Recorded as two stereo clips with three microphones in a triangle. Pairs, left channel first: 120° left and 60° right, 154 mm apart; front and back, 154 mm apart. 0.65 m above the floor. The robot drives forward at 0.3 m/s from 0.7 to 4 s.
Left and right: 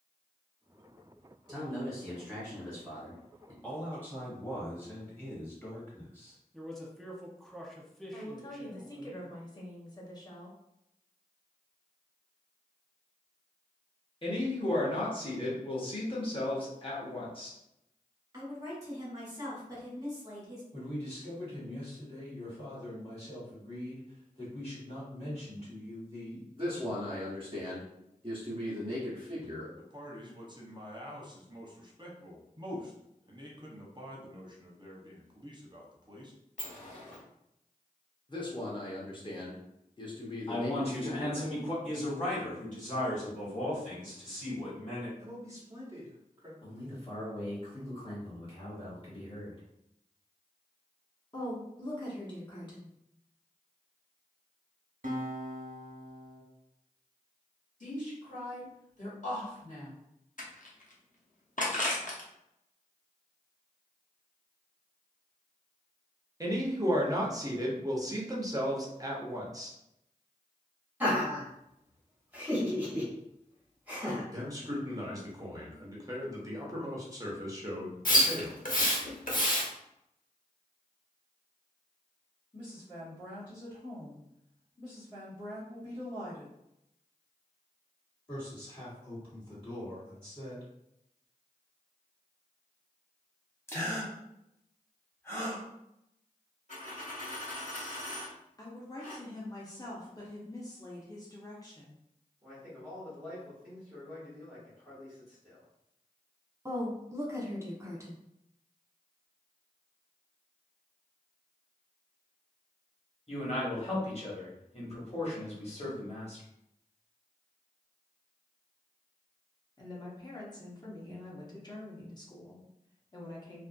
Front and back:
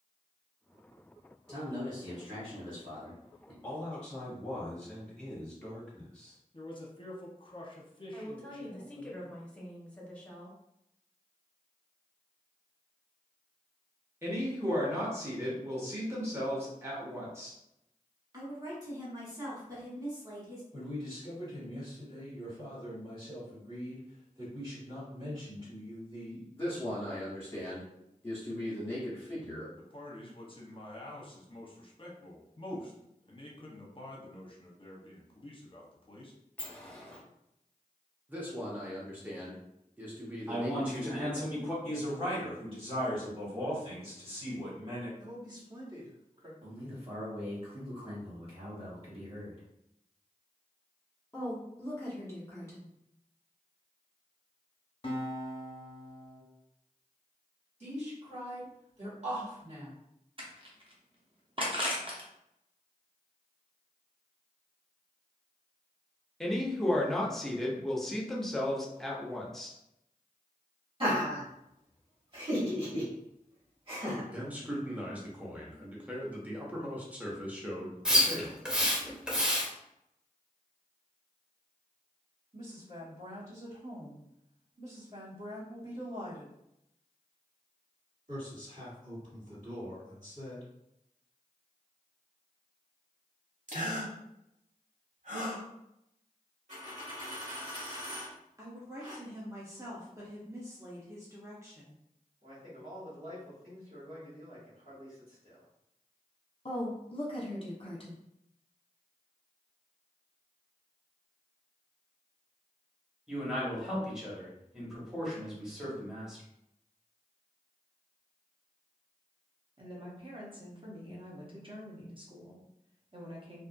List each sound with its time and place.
1.5 s a man speaking: 140° right, 1.2 m; by 3.5 s 155° right, 1.7 m
3.6 s a man speaking: 55° left, 0.9 m; by 6.4 s 70° left, 0.9 m
6.5 s a man speaking: 35° left, 0.6 m
8.1 s a woman speaking: 75° left, 0.7 m
14.2 s a woman speaking: 120° left, 0.9 m
18.3 s a woman speaking: 120° right, 1.4 m
20.7 s a man speaking: 140° left, 1.8 m
26.6 s a man speaking: 55° right, 1.3 m
29.8 s a man speaking: 20° right, 0.6 m
36.6 s a sliding door: 80° left, 0.8 m
38.3 s a man speaking: 115° left, 0.6 m
40.5 s a man speaking: 110° left, 0.7 m
41.8 s a man speaking: 135° left, 1.5 m
45.2 s a man speaking: 125° right, 0.8 m
46.6 s a man speaking: 155° left, 1.4 m
51.3 s a woman speaking: 65° left, 1.1 m
55.0 s a guitar: 50° right, 0.7 m
57.8 s a woman speaking: 145° left, 1.6 m
60.4 s crushing: 135° left, 0.6 m
66.4 s a woman speaking: 85° right, 0.5 m
71.0 s laughter: 135° right, 1.5 m
74.3 s a man speaking: 110° right, 0.7 m
78.0 s a splash: 95° left, 0.7 m
82.5 s a woman speaking: 165° left, 1.3 m
88.3 s a man speaking: 170° left, 2.0 m
93.7 s a gasp: 170° right, 0.7 m
96.7 s a dropped coin: 150° left, 1.5 m
98.6 s a woman speaking: 140° left, 0.5 m
102.4 s a man speaking: 155° right, 1.5 m
106.7 s a woman speaking: straight ahead, 0.6 m
113.3 s a man speaking: 95° left, 1.1 m
119.8 s a woman speaking: 160° left, 0.7 m